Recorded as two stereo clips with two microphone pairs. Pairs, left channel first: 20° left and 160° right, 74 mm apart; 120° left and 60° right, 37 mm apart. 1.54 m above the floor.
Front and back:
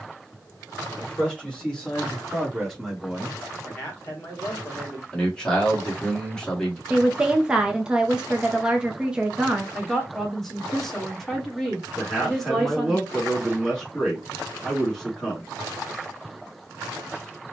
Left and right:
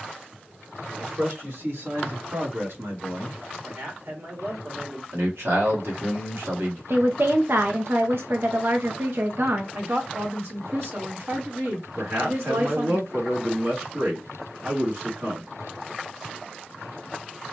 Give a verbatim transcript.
I trust you see signs of progress, my boy. A new child to whom shall be... They would stay inside until I whispered that the larger creature is gone. I got Robinson Crusoe, and it's hard to read. Perhaps had my luck, that would have been less great. I would have succumbed.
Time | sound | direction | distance
1.0 | a man speaking | 55° right | 2.5 m
3.6 | a man speaking | 50° right | 2.5 m
5.1 | a man speaking | 55° right | 1.4 m
6.9 | a woman speaking | 80° right | 0.6 m
9.7 | a woman speaking | 65° right | 1.5 m
12.0 | a man speaking | 65° right | 2.5 m